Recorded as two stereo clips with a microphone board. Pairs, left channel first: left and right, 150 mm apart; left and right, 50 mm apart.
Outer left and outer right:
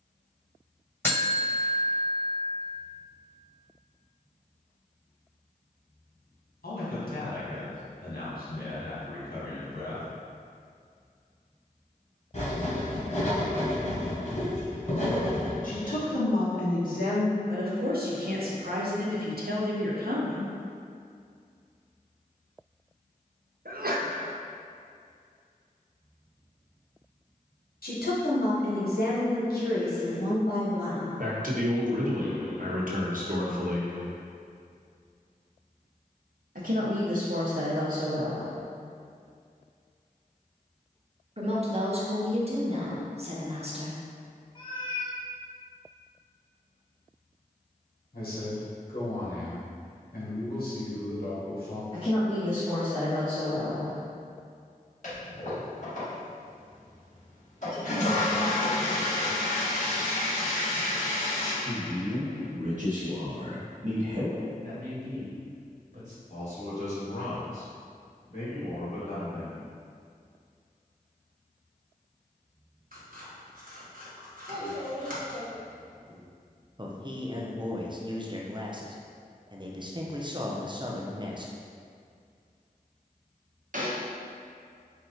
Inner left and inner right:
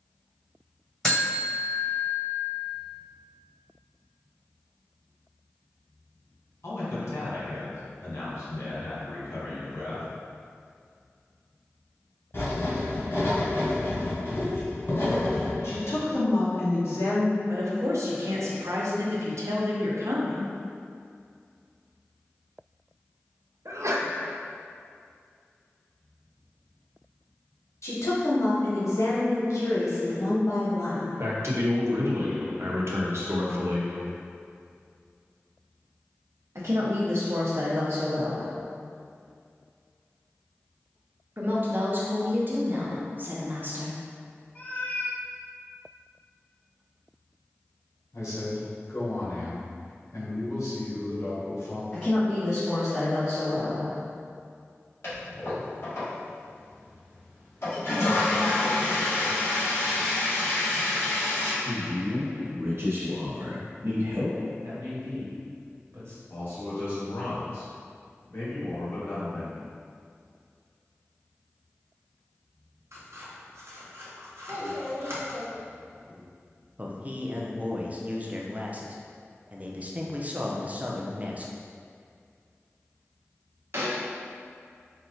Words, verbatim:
I'll wake up Tad, I guess, announced Ned after recovering his breath. She took them up and examined. But of course, you can't surprise them if you tell them you're coming. She took them up and examined them curiously one by one. Back to the old riddling, I returned scornfully. I cannot leave this forest that I love so well. Promote those whom you do know, said the master. I said, "Go on, Anne, and we will see who the dog will follow." I cannot leave this forest that I love so well. You, rich as you are, need help? That may be, but also a dozen runs. Maybe more, but not many. Both he and the boys used their glasses, and they distinctly saw the southern mist.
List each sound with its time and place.
1.0 s a buzzer: 15° left (ahead or behind), 2.0 m
6.6 s a man speaking: 80° left, 1.8 m
12.3 s writing: 50° left (ahead or behind), 1.8 m
15.6 s a woman speaking: 65° left (ahead or behind), 1.3 m
17.5 s a woman speaking: 85° right, 0.8 m
23.6 s a sneeze: 80° right, 0.7 m
27.8 s a woman speaking: 85° left, 1.3 m
31.2 s a man speaking: 65° right (ahead or behind), 0.9 m
36.5 s a woman speaking: 75° right (ahead or behind), 0.7 m
41.4 s a woman speaking: 45° right (ahead or behind), 0.9 m
44.5 s a cat meowing: 30° left (ahead or behind), 0.7 m
48.1 s a man speaking: 85° left, 1.4 m
51.9 s a woman speaking: 40° left (ahead or behind), 1.4 m
55.0 s a toilet flushing: 55° left (ahead or behind), 1.9 m
61.6 s a man speaking: 55° right (ahead or behind), 1.1 m
64.6 s a man speaking: 65° right (ahead or behind), 1.4 m
66.3 s a man speaking: 50° left (ahead or behind), 1.6 m
72.9 s scissors: 65° right (ahead or behind), 1.1 m
74.5 s a child speaking: 35° right (ahead or behind), 1.2 m
76.8 s a man speaking: 30° right (ahead or behind), 0.5 m
83.7 s a snare drum: 60° right (ahead or behind), 0.8 m